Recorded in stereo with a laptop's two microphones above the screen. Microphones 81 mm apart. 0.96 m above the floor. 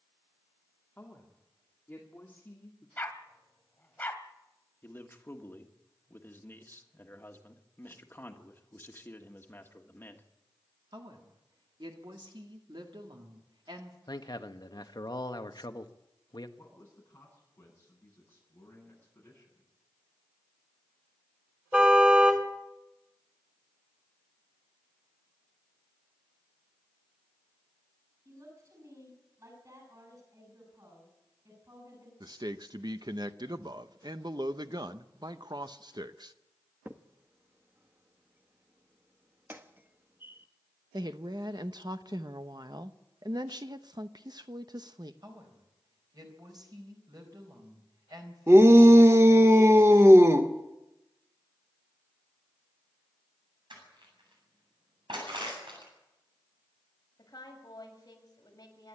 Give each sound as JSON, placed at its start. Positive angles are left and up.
{"t": 1.0, "sound": "a woman speaking", "side_deg": 25, "distance_m": 2.5}
{"t": 3.0, "sound": "a dog barking", "side_deg": 20, "distance_m": 2.5}
{"t": 4.8, "sound": "a man speaking", "side_deg": 30, "distance_m": 1.5}
{"t": 10.9, "sound": "a woman speaking", "side_deg": -75, "distance_m": 2.5}
{"t": 14.1, "sound": "a man speaking", "side_deg": 55, "distance_m": 1.2}
{"t": 16.6, "sound": "a man speaking", "side_deg": 25, "distance_m": 9.5}
{"t": 21.7, "sound": "a car horn", "side_deg": -15, "distance_m": 2.0}
{"t": 28.2, "sound": "a woman speaking", "side_deg": -45, "distance_m": 8.0}
{"t": 32.2, "sound": "a man speaking", "side_deg": -55, "distance_m": 0.7}
{"t": 36.9, "sound": "a crack", "side_deg": -25, "distance_m": 1.2}
{"t": 40.9, "sound": "a woman speaking", "side_deg": -55, "distance_m": 0.9}
{"t": 45.2, "sound": "a woman speaking", "side_deg": -55, "distance_m": 4.0}
{"t": 48.5, "sound": "a shout", "side_deg": -30, "distance_m": 1.1}
{"t": 53.7, "sound": "crushing", "side_deg": -85, "distance_m": 8.5}
{"t": 57.2, "sound": "a woman speaking", "side_deg": 45, "distance_m": 6.5}